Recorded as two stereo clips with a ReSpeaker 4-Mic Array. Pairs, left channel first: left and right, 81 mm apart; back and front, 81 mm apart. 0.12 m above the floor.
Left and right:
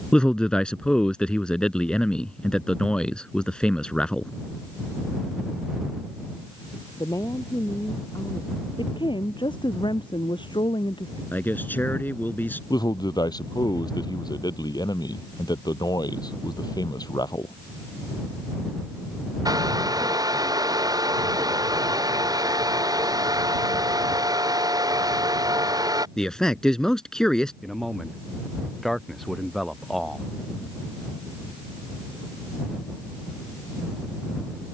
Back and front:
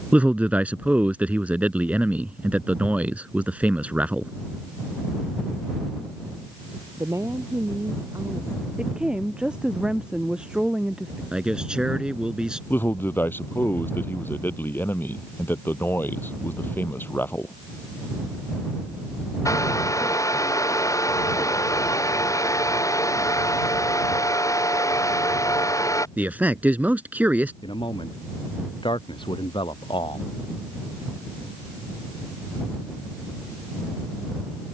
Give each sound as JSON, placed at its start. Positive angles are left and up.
{"t": 0.1, "sound": "a man speaking", "azimuth_deg": 30}
{"t": 7.0, "sound": "a woman speaking", "azimuth_deg": 50}
{"t": 8.8, "sound": "a woman speaking", "azimuth_deg": 80}
{"t": 11.3, "sound": "a man speaking", "azimuth_deg": 65}
{"t": 12.7, "sound": "a man speaking", "azimuth_deg": 115}
{"t": 19.4, "sound": "a hair dryer", "azimuth_deg": -130}
{"t": 26.2, "sound": "a man speaking", "azimuth_deg": 20}
{"t": 27.6, "sound": "a man speaking", "azimuth_deg": 180}